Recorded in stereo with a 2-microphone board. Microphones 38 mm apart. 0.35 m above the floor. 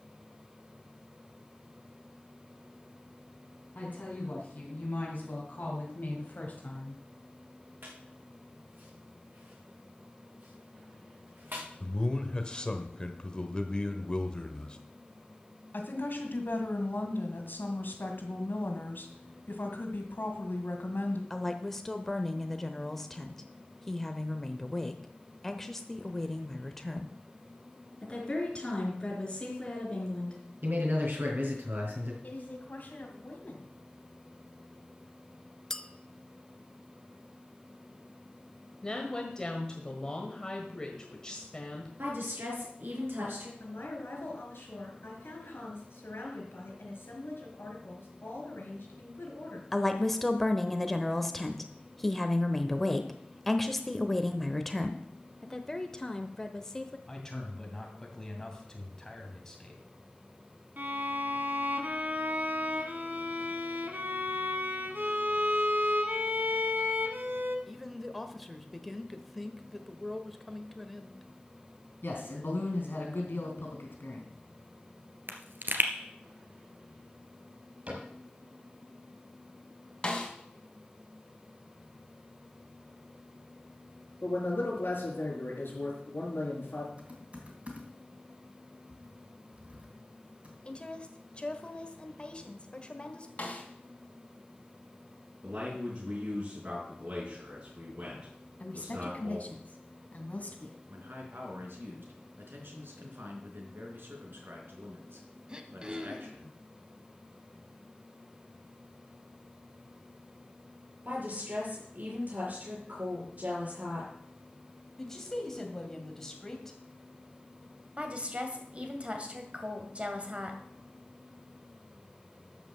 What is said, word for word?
I tell you what, Hugh, you might as well call with me the first time. The moon had sunk into the Libyan wilderness. I think I should do better in London at some respectable milliners, if I could be properly recommended. A light was still burning in the general's tent, he having remained awake, anxiously awaiting my return. At that very time, Fred was safely out of England. He made another short visit to us, and it is a question of women. Nan went down to the long high bridge which spanned. My distress even touched her. On my arrival on the shore, I found Hans surrounded by an assemblage of articles, all arranged in good order. A light was still burning in the general's tent, he having remained awake, anxiously awaiting my return. At that very time, Fred was safely... I turned, but not quickly enough to entirely escape. Officers began to think that the world was coming to an end. Yes, and Balloon has had a good deal of public experience. But when a little glass of vinegar is worth one million five... Interest, cheerfulness, and patience are tremendous... The language we used about the glacier as we went I respect your convictions, and most we. When high power is used, attention is confined within very circumscribed limits, but as action. My distress even touched her cold, jealous heart. Did you see, said William the discreet? My distress even touched her cold, jealous heart.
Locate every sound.
3.8 s a woman speaking: 55° left (ahead or behind), 3 m; by 7.0 s 45° left (ahead or behind), 1.7 m
7.8 s a squeak: 70° right (ahead or behind), 4.5 m
11.8 s a man speaking: 25° left (ahead or behind), 1.2 m
15.7 s a woman speaking: 65° left (ahead or behind), 2 m
21.3 s a woman speaking: 10° left (ahead or behind), 0.8 m
28.0 s a woman speaking: 30° left (ahead or behind), 4.5 m
30.6 s a man speaking: 75° right (ahead or behind), 5 m
32.2 s a woman speaking: 55° left (ahead or behind), 3 m
35.7 s a clink: 15° left (ahead or behind), 0.6 m
38.8 s a woman speaking: 25° left (ahead or behind), 1.6 m
42.0 s a woman speaking: 75° right (ahead or behind), 6 m
43.6 s a woman speaking: 80° left, 4.5 m
49.7 s a woman speaking: 5° left (ahead or behind), 0.9 m
55.4 s a woman speaking: 15° left (ahead or behind), 0.9 m
57.1 s a man speaking: 20° left (ahead or behind), 2.5 m
60.8 s a violin: 55° right (ahead or behind), 1.4 m
67.7 s a man speaking: centre (ahead or behind), 1.1 m
72.0 s a man speaking: 70° left (ahead or behind), 4 m
75.3 s a pop: 65° right (ahead or behind), 1.5 m
77.9 s a cupboard door: 40° right (ahead or behind), 4.5 m
80.0 s a snare drum: 30° left (ahead or behind), 2 m
84.2 s a man speaking: 75° left (ahead or behind), 4.5 m
87.0 s typing on a keyboard: 30° right (ahead or behind), 3 m
90.7 s a woman speaking: 30° left (ahead or behind), 1.4 m
93.4 s a snare drum: 40° left (ahead or behind), 2 m
95.4 s a man speaking: 60° right (ahead or behind), 5 m
98.6 s a woman speaking: 45° left (ahead or behind), 2 m
100.9 s a man speaking: 70° right (ahead or behind), 4 m
105.5 s throat clearing: 25° right (ahead or behind), 1.2 m
111.0 s a woman speaking: 55° right (ahead or behind), 6.5 m
115.0 s a woman speaking: 15° left (ahead or behind), 2 m
118.0 s a woman speaking: 30° right (ahead or behind), 2.0 m